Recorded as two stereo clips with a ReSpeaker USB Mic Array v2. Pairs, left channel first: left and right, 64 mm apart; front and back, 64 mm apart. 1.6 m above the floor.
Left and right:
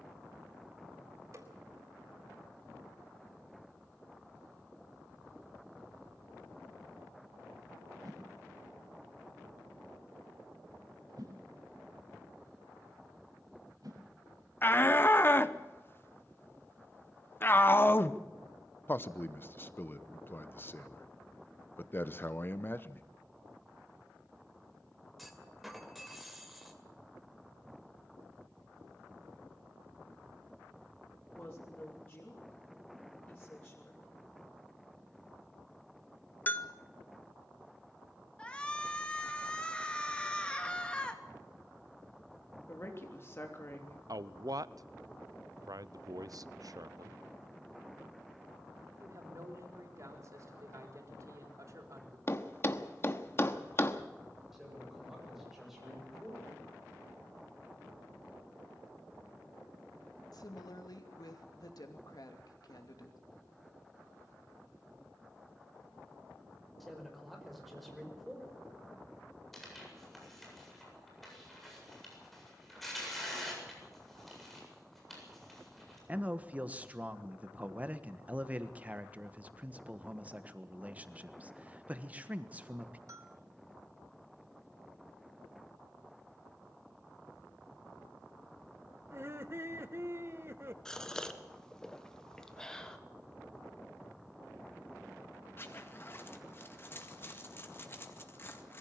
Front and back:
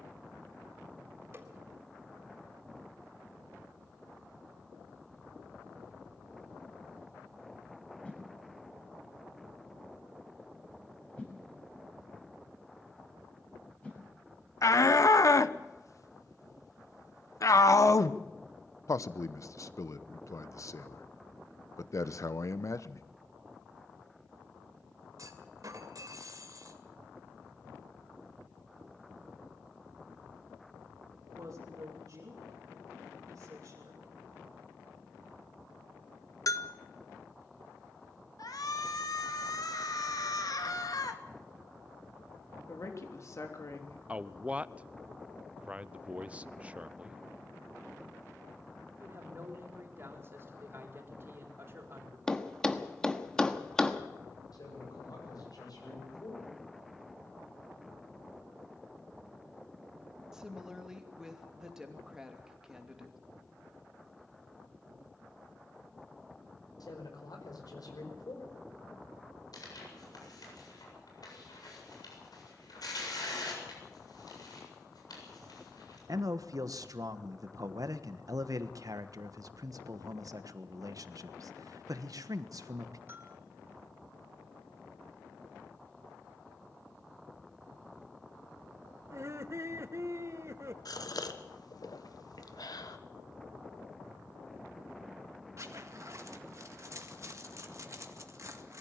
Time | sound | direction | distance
1.3 | a snare drum | 130° right | 3.5 m
8.1 | a whoosh | 70° right | 6.5 m
14.6 | a shout | 35° left | 1.1 m
18.9 | a man speaking | 35° left | 0.9 m
25.2 | a clunk | straight behind | 2.5 m
31.3 | a woman speaking | 155° left | 3.5 m
36.5 | a bell | 30° left | 0.9 m
38.4 | a shout | 15° left | 2.5 m
42.7 | a woman speaking | 40° left | 3 m
44.1 | a man speaking | 110° right | 0.6 m
49.0 | a woman speaking | 130° right | 3.5 m
52.3 | a thud | 75° left | 1.2 m
54.5 | a man speaking | 5° right | 8.5 m
60.3 | a woman speaking | 100° left | 2.5 m
66.8 | a man speaking | straight ahead | 5 m
69.5 | tearing paper | straight ahead | 7.5 m
76.1 | a man speaking | 155° right | 1.3 m
83.1 | a bell | 125° right | 2 m
89.1 | laughter | 140° right | 1.2 m
90.8 | a gasp | 10° left | 1.4 m
95.6 | a zipper | 145° left | 1.9 m